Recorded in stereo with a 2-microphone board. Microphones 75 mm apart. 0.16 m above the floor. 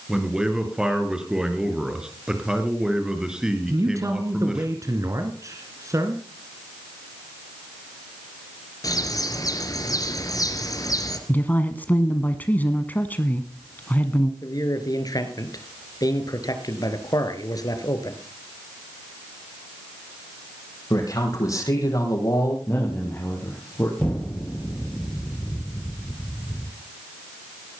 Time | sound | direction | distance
0.1 | a man speaking | 10° right (ahead or behind) | 2.5 m
3.7 | a man speaking | 45° right (ahead or behind) | 1.8 m
8.8 | a bird | 55° left (ahead or behind) | 2.5 m
11.3 | a woman speaking | 25° left (ahead or behind) | 1.2 m
14.4 | a man speaking | 60° left (ahead or behind) | 2.5 m
20.9 | a man speaking | 50° left (ahead or behind) | 5.5 m
22.7 | a man speaking | 30° left (ahead or behind) | 4 m
24.0 | an explosion | 15° left (ahead or behind) | 3 m